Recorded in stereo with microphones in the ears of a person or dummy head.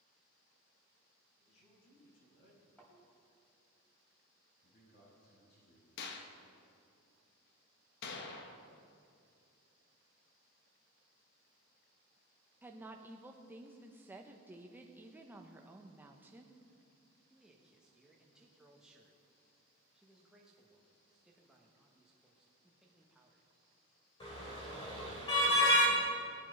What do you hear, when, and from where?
1.4 s a man speaking: 85° left, 6 m
2.8 s a thud: 10° left (ahead or behind), 3 m
4.6 s a man speaking: 60° left (ahead or behind), 6 m
6.0 s a gunshot: 65° left (ahead or behind), 1.2 m
12.6 s a woman speaking: 10° right (ahead or behind), 1.0 m
17.3 s a man speaking: 5° right (ahead or behind), 1.5 m
24.2 s a car horn: 30° left (ahead or behind), 2.5 m